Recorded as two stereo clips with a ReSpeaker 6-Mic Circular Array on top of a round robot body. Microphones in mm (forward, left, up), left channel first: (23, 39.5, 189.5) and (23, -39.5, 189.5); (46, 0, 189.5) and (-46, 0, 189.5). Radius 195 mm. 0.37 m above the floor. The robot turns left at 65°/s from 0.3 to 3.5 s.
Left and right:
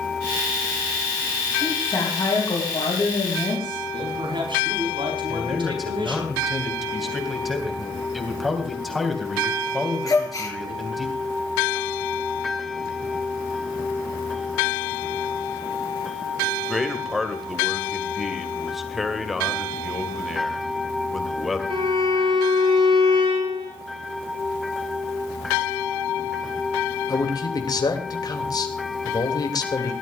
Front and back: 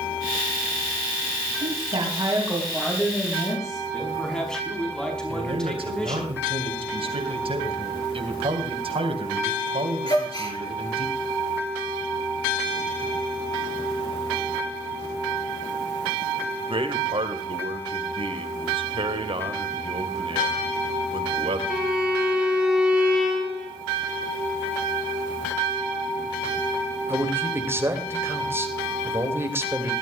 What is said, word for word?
Then perhaps you would like to undertake the mission. Not intended to be strictly technical. It would probably tire the reader, follow the material, and deep. Greater part of the work, indeed, was carried on in the open air when the weather. I would keep exact accounts of all the expended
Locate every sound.
1.6 s a woman speaking: 175° left, 3.5 m; by 3.8 s 50° left, 3.5 m
3.9 s a man speaking: 85° right, 5.5 m
5.3 s a man speaking: straight behind, 3 m
10.1 s a gasp: 40° left, 6.5 m
16.6 s a man speaking: straight behind, 2.5 m
21.7 s a violin: 100° right, 4.5 m
27.1 s a man speaking: 120° left, 3 m